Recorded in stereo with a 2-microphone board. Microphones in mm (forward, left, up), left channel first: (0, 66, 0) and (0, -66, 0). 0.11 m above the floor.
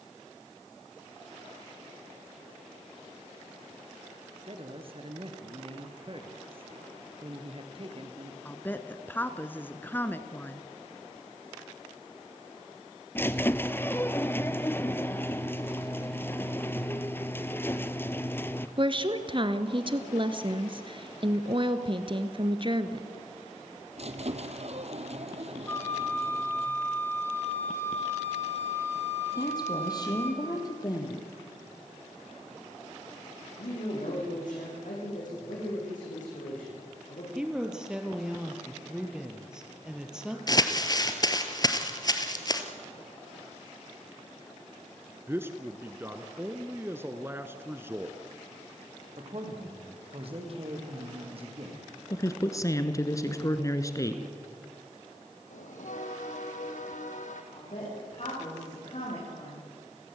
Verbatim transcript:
Severus had a nephew named Curtius, whom he had taken from... I'll bet that Papa's is a comic one. For a short time, he took lessons in oil painting from a German. That's why she invited them. He rode steadily on for three days, and at sunset... This will be done only as a last resort. Accordingly, Jose carried him as a gift. What has put Sam into this extraordinary state? That Papa's is a comic one.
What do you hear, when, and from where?
4.4 s a man speaking: 45° right (ahead or behind), 2 m
8.4 s a woman speaking: 15° left (ahead or behind), 1.1 m
13.2 s a squeak: 15° left (ahead or behind), 0.8 m
18.8 s a woman speaking: 40° right (ahead or behind), 1.3 m
24.0 s a squeak: 55° right (ahead or behind), 1.3 m
25.7 s a flute: 15° left (ahead or behind), 2 m
29.4 s a woman speaking: 30° left (ahead or behind), 3 m
33.6 s a man speaking: 80° left, 8 m
37.4 s a woman speaking: 5° right (ahead or behind), 2.5 m
40.5 s crumpling: 30° left (ahead or behind), 1.5 m
45.3 s a man speaking: 20° right (ahead or behind), 1.1 m
49.2 s a man speaking: 45° right (ahead or behind), 4.5 m
52.1 s a man speaking: 25° left (ahead or behind), 1.3 m
55.5 s a bell: 70° left (ahead or behind), 1.7 m
57.5 s a woman speaking: 50° left (ahead or behind), 8 m